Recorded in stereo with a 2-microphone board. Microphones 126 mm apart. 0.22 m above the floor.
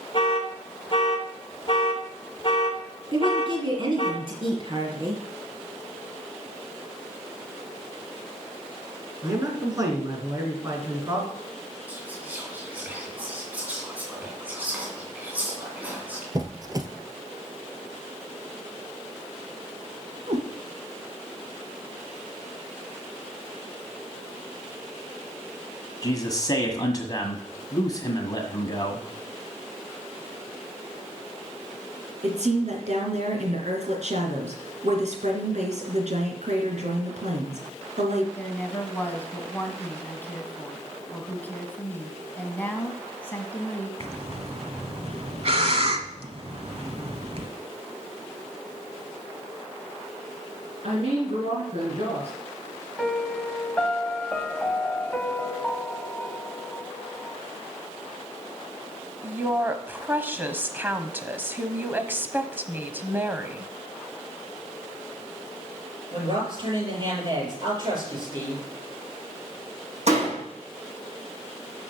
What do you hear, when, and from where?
0.1 s an alarm: 45° left (ahead or behind), 1.8 m
3.1 s a woman speaking: 40° right (ahead or behind), 2 m
9.2 s a man speaking: 30° right (ahead or behind), 3 m
11.9 s whispering: 15° right (ahead or behind), 2.5 m
16.4 s a squeak: 30° right (ahead or behind), 1.1 m
20.3 s a cat meowing: 60° right (ahead or behind), 3 m
26.0 s a man speaking: 30° left (ahead or behind), 1.6 m
32.2 s a woman speaking: 65° right (ahead or behind), 3 m
38.4 s a woman speaking: 15° left (ahead or behind), 2 m
44.0 s breathing: 50° right (ahead or behind), 1.2 m
50.8 s a woman speaking: 55° right (ahead or behind), 3 m
53.0 s a piano: 5° left (ahead or behind), 1.0 m
59.2 s a woman speaking: 15° right (ahead or behind), 1.0 m
66.1 s a man speaking: 35° right (ahead or behind), 5.5 m
70.1 s a door slam: 60° right (ahead or behind), 6.5 m